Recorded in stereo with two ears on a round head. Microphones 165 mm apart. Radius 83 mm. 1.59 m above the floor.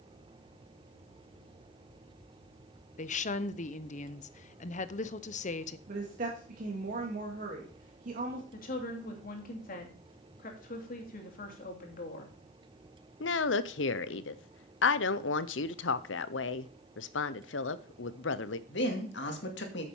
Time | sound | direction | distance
3.0 | a woman speaking | 45° left (ahead or behind) | 0.7 m
5.9 | a woman speaking | 45° right (ahead or behind) | 1.9 m
8.5 | a woman speaking | 50° left (ahead or behind) | 2.5 m
13.2 | a woman speaking | 80° left | 0.8 m
18.7 | a man speaking | 75° left (ahead or behind) | 2.5 m